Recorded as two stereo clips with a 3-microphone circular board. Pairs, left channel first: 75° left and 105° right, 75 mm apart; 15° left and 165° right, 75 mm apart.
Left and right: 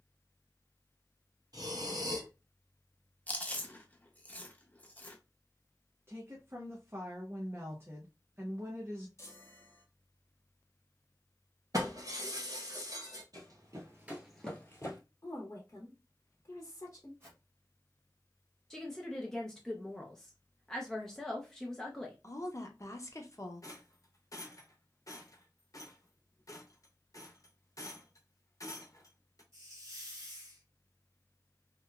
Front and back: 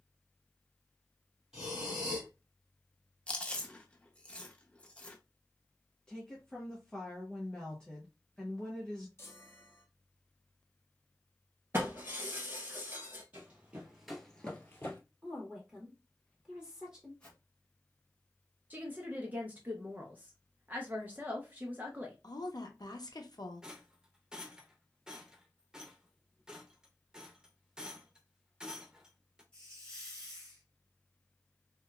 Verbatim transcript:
Take it from the fire when melted, and when it is Lord Wickham, there is such a... She considered it against good morals. As for herself, she was ugly. All that basketful.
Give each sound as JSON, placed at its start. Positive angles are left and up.
{"t": 1.5, "sound": "breathing", "azimuth_deg": -80, "distance_m": 1.8}
{"t": 3.3, "sound": "chewing", "azimuth_deg": 55, "distance_m": 0.5}
{"t": 6.1, "sound": "a woman speaking", "azimuth_deg": -60, "distance_m": 0.6}
{"t": 9.2, "sound": "a chime", "azimuth_deg": 50, "distance_m": 0.7}
{"t": 11.7, "sound": "breaking glass", "azimuth_deg": -110, "distance_m": 1.4}
{"t": 13.3, "sound": "running footsteps", "azimuth_deg": -100, "distance_m": 1.6}
{"t": 15.2, "sound": "a woman speaking", "azimuth_deg": 120, "distance_m": 0.7}
{"t": 17.2, "sound": "a whoosh", "azimuth_deg": -55, "distance_m": 1.3}
{"t": 18.7, "sound": "a woman speaking", "azimuth_deg": 155, "distance_m": 0.5}
{"t": 22.2, "sound": "a woman speaking", "azimuth_deg": 30, "distance_m": 0.6}
{"t": 23.6, "sound": "a rattle", "azimuth_deg": 115, "distance_m": 0.7}
{"t": 29.5, "sound": "a hiss", "azimuth_deg": -60, "distance_m": 1.8}